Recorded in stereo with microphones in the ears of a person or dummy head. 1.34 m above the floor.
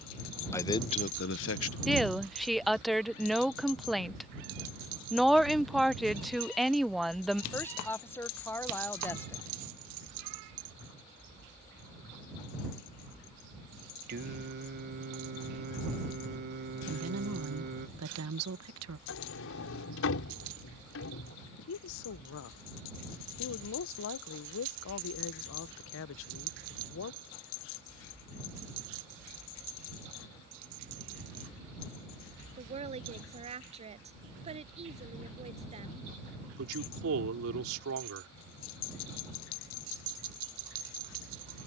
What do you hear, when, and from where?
0.5 s a man speaking: 15° left (ahead or behind); by 1.8 s 70° left (ahead or behind)
1.9 s a woman speaking: 5° left (ahead or behind)
7.5 s a woman speaking: 15° left (ahead or behind)
14.1 s singing: 50° right (ahead or behind)
16.9 s a woman speaking: 75° right (ahead or behind)
19.1 s a sliding door: 70° left (ahead or behind)
21.6 s a woman speaking: 70° left (ahead or behind)
32.6 s a woman speaking: 30° right (ahead or behind)
36.6 s a man speaking: 80° right